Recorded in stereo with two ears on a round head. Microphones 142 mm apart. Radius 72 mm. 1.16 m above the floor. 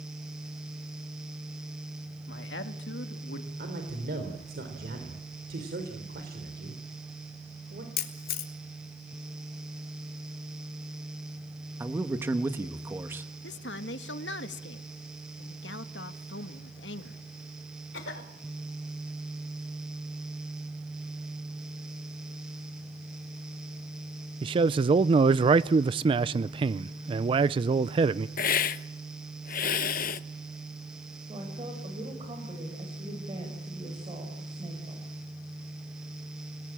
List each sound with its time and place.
2.3 s a man speaking: 85° left, 2 m; by 3.5 s 70° left (ahead or behind), 2 m
3.6 s a man speaking: 60° right (ahead or behind), 3.5 m
8.0 s a camera shutter: 65° left (ahead or behind), 2.5 m
11.8 s a man speaking: 15° right (ahead or behind), 1.6 m
13.4 s a woman speaking: 80° left, 1.7 m
17.9 s a cough: 80° left, 5 m
24.4 s a man speaking: 30° right (ahead or behind), 0.6 m
28.4 s a hiss: 60° left (ahead or behind), 1.1 m
31.3 s a woman speaking: 30° right (ahead or behind), 5.5 m